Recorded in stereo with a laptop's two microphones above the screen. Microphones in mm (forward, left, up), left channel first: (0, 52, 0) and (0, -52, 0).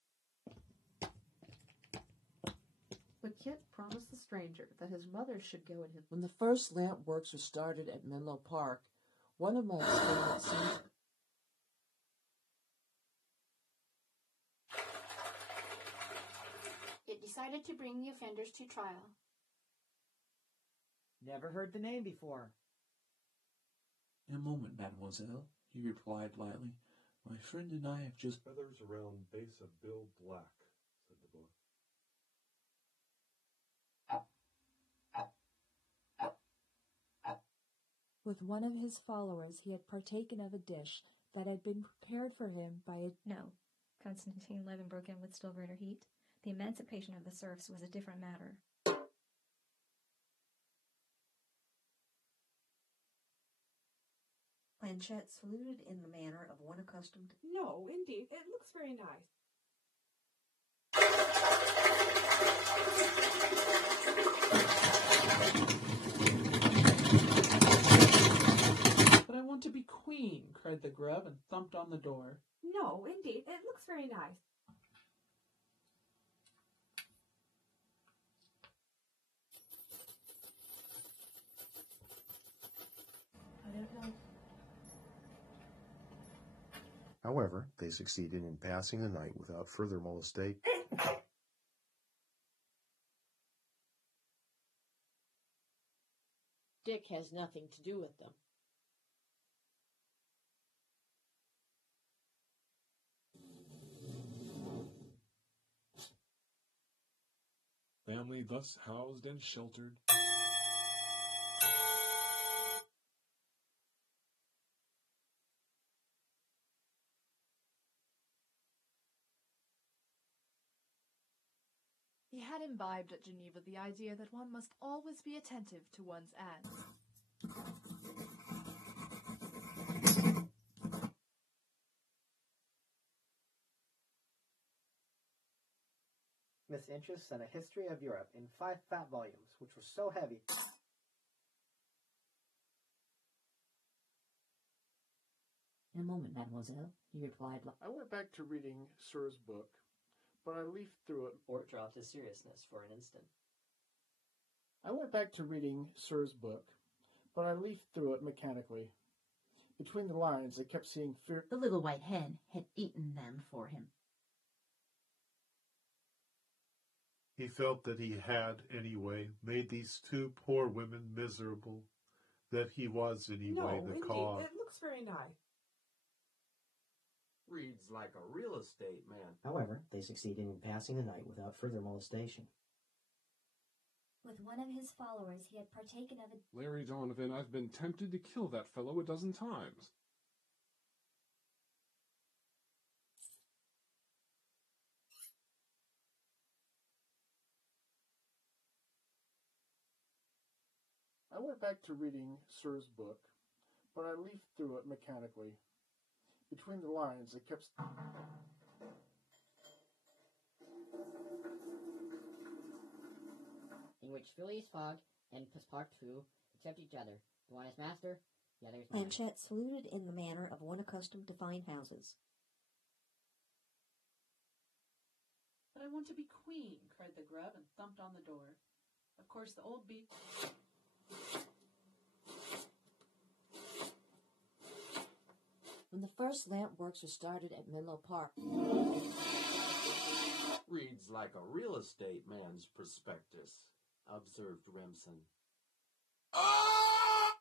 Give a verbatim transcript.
But Kit promised the stranger that his mother should go in his... When the first lamp works were started at Menlo Park, one of my experiments seemed... It decided to bring the offenders to trial. Never heard the name before. In a moment, mademoiselle, he replied lightly. My friend and I have just... Feathers around base of bill black, said the boy. With one of his followers, he had partaken of a dish that had been prepared for him by a... No, Constantine Levin broke in with still greater heat. The emancipation of the serfs was a different matter. Planchette saluted in the manner of one accustomed... No, indeed, it looks very nice. But I want to be queen, cried the grub, and thumped on the door. No, indeed, it looks very nice. I don't know. However, they succeeded in passing the night without further molestation. Dick has nothing to do with them. Family thus housed and sheltered. He had imbibed at Geneva the idea that one must always be attentive to one's ends. Miss Inches sent a history of Europe in five fat volumes, which were so heavy. In a moment, mademoiselle, he replied. I went back to reading Sir's book, but I leafed through it. Or dropped his seriousness for an instant. I went back to reading Sir's book, but I leafed through it mechanically. Between the lines, I kept seeing fear. The little white hen had eaten them for him. He felt that he had, anyway, made these two poor women miserable, that he was, anyway, no, the indeed. cause. It looks very nice. Reads like a real estate man. However, they succeeded in passing the night without further molestation. With one of his followers, he had partaken of a... Larry Donovan, I've been tempted to kill that fellow a dozen times. I went back to reading Sir's book, but I leafed through it mechanically. Between the lines, it kept... In which Phileas Fogg and Passepartout accept each other. The one is master, the other is man. Planchette saluted in the manner of one accustomed to fine houses. But I want to be queen, cried the grub, and thumped on the door. Of course, the old beak... When the first lamp works were started at Menlo Park. Reads like a real estate man's prospectus, observed Remsen.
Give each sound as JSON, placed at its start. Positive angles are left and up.
{"t": 0.5, "sound": "footsteps", "side_deg": -25, "distance_m": 1.2}
{"t": 3.2, "sound": "a woman speaking", "side_deg": -30, "distance_m": 1.6}
{"t": 6.1, "sound": "a woman speaking", "side_deg": -45, "distance_m": 1.0}
{"t": 9.8, "sound": "breathing", "side_deg": 60, "distance_m": 1.3}
{"t": 14.7, "sound": "a splash", "side_deg": 20, "distance_m": 0.7}
{"t": 17.1, "sound": "a woman speaking", "side_deg": -35, "distance_m": 2.0}
{"t": 21.2, "sound": "a man speaking", "side_deg": 25, "distance_m": 0.5}
{"t": 24.3, "sound": "a woman speaking", "side_deg": -60, "distance_m": 1.3}
{"t": 28.4, "sound": "a man speaking", "side_deg": -30, "distance_m": 1.5}
{"t": 34.1, "sound": "ticking", "side_deg": 10, "distance_m": 1.6}
{"t": 38.2, "sound": "a woman speaking", "side_deg": 50, "distance_m": 0.7}
{"t": 43.2, "sound": "a woman speaking", "side_deg": 0, "distance_m": 1.1}
{"t": 48.9, "sound": "a snare drum", "side_deg": -50, "distance_m": 1.3}
{"t": 54.8, "sound": "a woman speaking", "side_deg": 10, "distance_m": 1.3}
{"t": 57.4, "sound": "a woman speaking", "side_deg": -70, "distance_m": 1.2}
{"t": 60.9, "sound": "a splash", "side_deg": -35, "distance_m": 1.9}
{"t": 64.5, "sound": "crumpling", "side_deg": -75, "distance_m": 2.5}
{"t": 69.3, "sound": "a woman speaking", "side_deg": 60, "distance_m": 1.3}
{"t": 72.6, "sound": "a woman speaking", "side_deg": -65, "distance_m": 1.3}
{"t": 74.7, "sound": "a crack", "side_deg": -45, "distance_m": 1.5}
{"t": 79.5, "sound": "keys jangling", "side_deg": 55, "distance_m": 1.3}
{"t": 83.3, "sound": "a child speaking", "side_deg": 15, "distance_m": 1.2}
{"t": 87.2, "sound": "a man speaking", "side_deg": -30, "distance_m": 0.6}
{"t": 90.6, "sound": "a sneeze", "side_deg": -35, "distance_m": 0.6}
{"t": 96.8, "sound": "a woman speaking", "side_deg": 75, "distance_m": 0.8}
{"t": 103.3, "sound": "tape being pulled", "side_deg": -65, "distance_m": 1.8}
{"t": 108.1, "sound": "a man speaking", "side_deg": -65, "distance_m": 0.7}
{"t": 110.1, "sound": "a bell", "side_deg": -5, "distance_m": 1.1}
{"t": 122.3, "sound": "a woman speaking", "side_deg": 5, "distance_m": 1.1}
{"t": 126.6, "sound": "writing", "side_deg": 35, "distance_m": 0.6}
{"t": 130.1, "sound": "a dropped coin", "side_deg": -30, "distance_m": 0.6}
{"t": 136.7, "sound": "a man speaking", "side_deg": -25, "distance_m": 1.6}
{"t": 140.5, "sound": "a dropped coin", "side_deg": 45, "distance_m": 0.5}
{"t": 145.9, "sound": "a woman speaking", "side_deg": -50, "distance_m": 0.8}
{"t": 147.8, "sound": "a man speaking", "side_deg": 5, "distance_m": 1.3}
{"t": 151.5, "sound": "a man speaking", "side_deg": -75, "distance_m": 1.9}
{"t": 154.8, "sound": "a man speaking", "side_deg": -65, "distance_m": 1.0}
{"t": 161.5, "sound": "a woman speaking", "side_deg": 5, "distance_m": 0.9}
{"t": 167.4, "sound": "a man speaking", "side_deg": -25, "distance_m": 0.8}
{"t": 173.4, "sound": "a woman speaking", "side_deg": 50, "distance_m": 1.1}
{"t": 177.5, "sound": "a woman speaking", "side_deg": 30, "distance_m": 1.0}
{"t": 179.4, "sound": "a man speaking", "side_deg": 55, "distance_m": 0.8}
{"t": 184.2, "sound": "a woman speaking", "side_deg": -80, "distance_m": 2.5}
{"t": 186.5, "sound": "a man speaking", "side_deg": 0, "distance_m": 0.7}
{"t": 193.2, "sound": "keys jangling", "side_deg": -80, "distance_m": 2.5}
{"t": 195.1, "sound": "cutlery clinking", "side_deg": -80, "distance_m": 2.5}
{"t": 201.3, "sound": "a man speaking", "side_deg": -50, "distance_m": 1.7}
{"t": 207.8, "sound": "a running tap", "side_deg": -35, "distance_m": 1.2}
{"t": 214.0, "sound": "a man speaking", "side_deg": -45, "distance_m": 0.8}
{"t": 218.9, "sound": "a woman speaking", "side_deg": 60, "distance_m": 0.5}
{"t": 225.8, "sound": "a woman speaking", "side_deg": -70, "distance_m": 2.5}
{"t": 230.1, "sound": "chopping", "side_deg": -70, "distance_m": 1.5}
{"t": 235.9, "sound": "a woman speaking", "side_deg": -60, "distance_m": 0.7}
{"t": 238.4, "sound": "a toilet flushing", "side_deg": -50, "distance_m": 1.7}
{"t": 240.7, "sound": "a woman speaking", "side_deg": 60, "distance_m": 1.0}
{"t": 246.3, "sound": "a scream", "side_deg": 50, "distance_m": 0.7}